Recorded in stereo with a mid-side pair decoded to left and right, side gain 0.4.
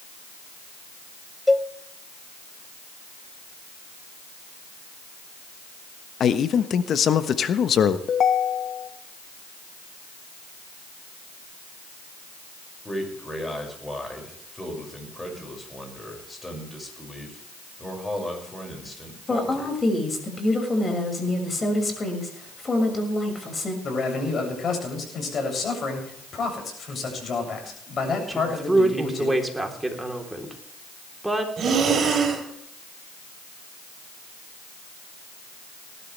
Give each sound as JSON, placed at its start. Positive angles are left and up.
{"t": 1.5, "sound": "a cowbell", "azimuth_deg": 10, "distance_m": 0.9}
{"t": 6.2, "sound": "a man speaking", "azimuth_deg": 60, "distance_m": 1.2}
{"t": 8.1, "sound": "a ringtone", "azimuth_deg": 60, "distance_m": 1.0}
{"t": 12.8, "sound": "a man speaking", "azimuth_deg": 15, "distance_m": 6.5}
{"t": 19.3, "sound": "a woman speaking", "azimuth_deg": 30, "distance_m": 6.5}
{"t": 23.8, "sound": "a man speaking", "azimuth_deg": 50, "distance_m": 7.5}
{"t": 28.3, "sound": "a woman speaking", "azimuth_deg": -15, "distance_m": 4.0}
{"t": 31.6, "sound": "breathing", "azimuth_deg": -60, "distance_m": 4.0}